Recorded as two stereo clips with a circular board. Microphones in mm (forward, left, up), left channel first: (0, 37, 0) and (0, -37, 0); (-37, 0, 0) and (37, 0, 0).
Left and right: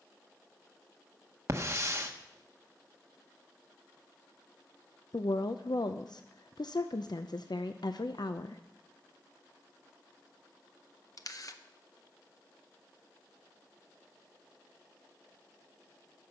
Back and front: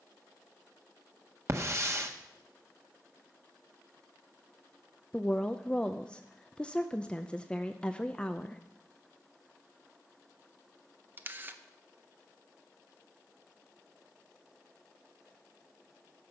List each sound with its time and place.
1.5 s a hiss: 45° right, 1.1 m
5.1 s a woman speaking: 105° left, 0.5 m
11.2 s a camera shutter: 60° left, 0.7 m